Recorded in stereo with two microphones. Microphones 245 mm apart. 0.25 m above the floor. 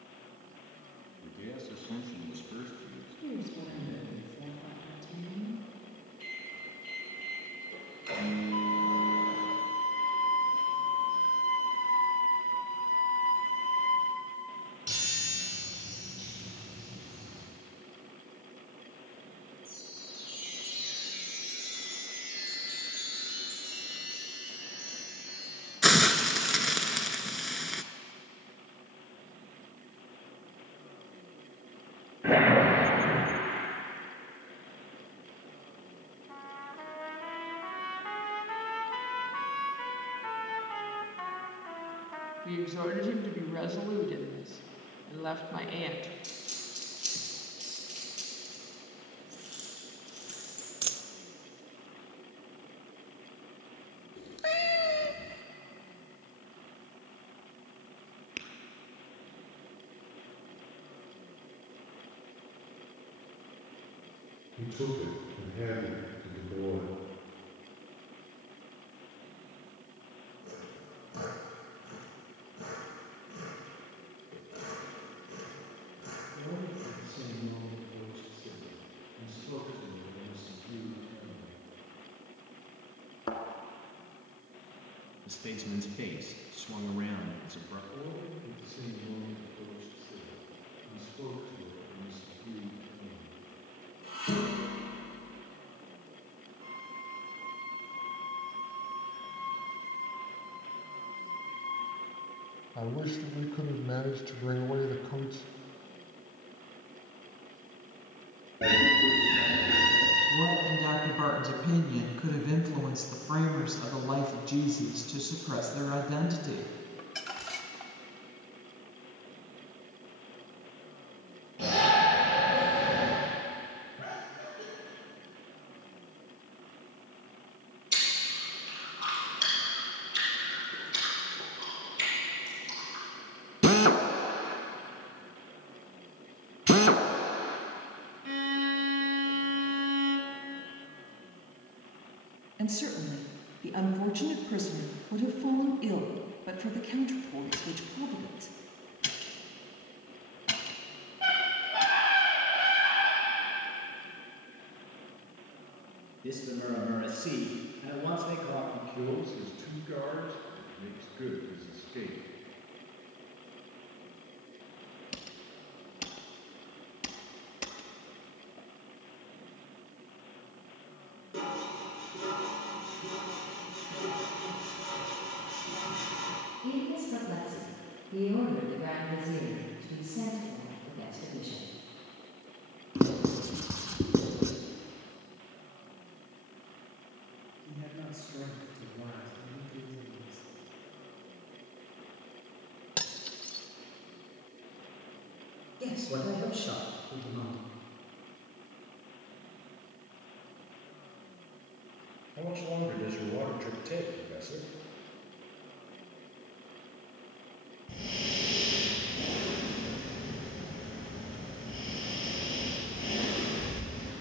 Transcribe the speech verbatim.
The gas ascension was first used. Here's what I know before opportunity. We exhorted him to be resolute in this, and left my aunt. He took it and handed it to the boy. The spaceman's face swung around as abruptly. At the same moment, the voice said, and spoke to her in a subdued tone. I wish that we could have managed to bring away the coats. What, in Doctor Barton's opinion, could have influenced the framers of the life of Jesus to suppress their identity? And certainly, the unfortunate prisoner would have fallen ill but for the counterpoise which Providence This is the Muramura Sea, and at once they caught and kills his two guards and makes good his escape. In his perplexity, he ordered the Grand Vizier to be sent for with expedition. He had not strength to rise even to his knees. Guess what I have shot, he demanded. How much longer does your water trip take, Professor?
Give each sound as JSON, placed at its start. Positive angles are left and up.
{"t": 1.2, "sound": "a man speaking", "side_deg": 15, "distance_m": 1.8}
{"t": 3.2, "sound": "a woman speaking", "side_deg": 15, "distance_m": 4.0}
{"t": 6.2, "sound": "a microwave", "side_deg": -80, "distance_m": 5.0}
{"t": 8.5, "sound": "a flute", "side_deg": -65, "distance_m": 1.2}
{"t": 14.9, "sound": "a chime", "side_deg": -30, "distance_m": 4.5}
{"t": 19.6, "sound": "a chime", "side_deg": -35, "distance_m": 3.5}
{"t": 25.8, "sound": "a hiss", "side_deg": 0, "distance_m": 0.6}
{"t": 32.2, "sound": "a whoosh", "side_deg": -10, "distance_m": 1.2}
{"t": 36.3, "sound": "a trumpet", "side_deg": 0, "distance_m": 1.5}
{"t": 42.5, "sound": "a woman speaking", "side_deg": 0, "distance_m": 1.7}
{"t": 46.2, "sound": "a dropped coin", "side_deg": -30, "distance_m": 2.5}
{"t": 50.8, "sound": "a dropped coin", "side_deg": -55, "distance_m": 0.5}
{"t": 54.2, "sound": "a cat meowing", "side_deg": 50, "distance_m": 0.7}
{"t": 58.4, "sound": "tapping", "side_deg": -30, "distance_m": 0.9}
{"t": 64.6, "sound": "a man speaking", "side_deg": -45, "distance_m": 4.0}
{"t": 70.4, "sound": "sawing", "side_deg": -80, "distance_m": 2.5}
{"t": 76.3, "sound": "a man speaking", "side_deg": -55, "distance_m": 5.5}
{"t": 83.3, "sound": "a thud", "side_deg": 20, "distance_m": 1.6}
{"t": 85.2, "sound": "a man speaking", "side_deg": -25, "distance_m": 1.8}
{"t": 87.9, "sound": "a man speaking", "side_deg": -55, "distance_m": 5.0}
{"t": 94.0, "sound": "dishes clattering", "side_deg": 35, "distance_m": 3.5}
{"t": 96.6, "sound": "a flute", "side_deg": 20, "distance_m": 3.5}
{"t": 102.8, "sound": "a man speaking", "side_deg": 20, "distance_m": 1.0}
{"t": 108.6, "sound": "a scream", "side_deg": -55, "distance_m": 3.5}
{"t": 110.3, "sound": "a woman speaking", "side_deg": -20, "distance_m": 2.5}
{"t": 117.0, "sound": "crumpling", "side_deg": 0, "distance_m": 1.3}
{"t": 121.6, "sound": "a shout", "side_deg": -75, "distance_m": 5.5}
{"t": 124.0, "sound": "laughter", "side_deg": 30, "distance_m": 3.0}
{"t": 127.9, "sound": "chewing", "side_deg": -45, "distance_m": 4.0}
{"t": 133.6, "sound": "a drill", "side_deg": -65, "distance_m": 0.8}
{"t": 138.2, "sound": "a violin", "side_deg": -50, "distance_m": 0.9}
{"t": 142.6, "sound": "a woman speaking", "side_deg": -40, "distance_m": 1.5}
{"t": 147.5, "sound": "a pop", "side_deg": 55, "distance_m": 0.8}
{"t": 151.2, "sound": "a scream", "side_deg": -20, "distance_m": 4.5}
{"t": 156.2, "sound": "a man speaking", "side_deg": -35, "distance_m": 2.5}
{"t": 158.7, "sound": "a man speaking", "side_deg": -70, "distance_m": 3.5}
{"t": 165.1, "sound": "typing on a keyboard", "side_deg": 35, "distance_m": 0.9}
{"t": 171.3, "sound": "dishes clattering", "side_deg": -60, "distance_m": 2.5}
{"t": 176.6, "sound": "a woman speaking", "side_deg": -75, "distance_m": 6.0}
{"t": 182.9, "sound": "writing", "side_deg": -10, "distance_m": 1.0}
{"t": 187.7, "sound": "a man speaking", "side_deg": -60, "distance_m": 4.5}
{"t": 193.0, "sound": "cutlery clinking", "side_deg": 5, "distance_m": 0.5}
{"t": 195.8, "sound": "a man speaking", "side_deg": -40, "distance_m": 3.5}
{"t": 202.4, "sound": "a man speaking", "side_deg": -40, "distance_m": 4.0}
{"t": 207.9, "sound": "breathing", "side_deg": 35, "distance_m": 4.5}